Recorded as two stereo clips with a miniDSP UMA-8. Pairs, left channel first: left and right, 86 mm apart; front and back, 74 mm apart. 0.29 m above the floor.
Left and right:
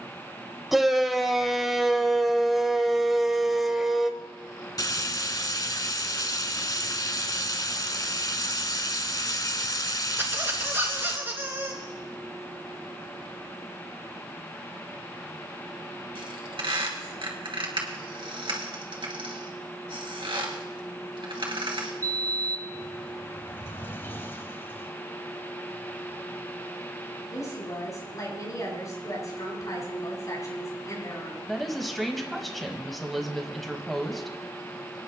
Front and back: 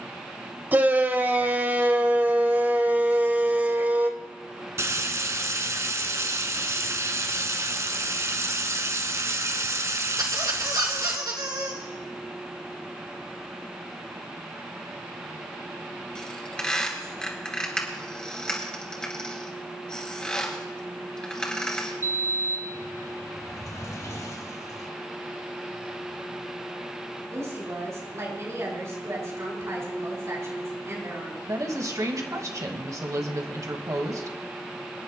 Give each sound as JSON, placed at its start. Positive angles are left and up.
{"t": 0.7, "sound": "a shout", "azimuth_deg": -175, "distance_m": 0.9}
{"t": 4.8, "sound": "frying", "azimuth_deg": 130, "distance_m": 0.7}
{"t": 10.2, "sound": "a squeak", "azimuth_deg": -155, "distance_m": 2.5}
{"t": 16.1, "sound": "a squeak", "azimuth_deg": -80, "distance_m": 2.5}
{"t": 22.0, "sound": "a sliding door", "azimuth_deg": 30, "distance_m": 0.7}
{"t": 27.3, "sound": "a woman speaking", "azimuth_deg": 135, "distance_m": 4.0}
{"t": 31.5, "sound": "a woman speaking", "azimuth_deg": 180, "distance_m": 1.4}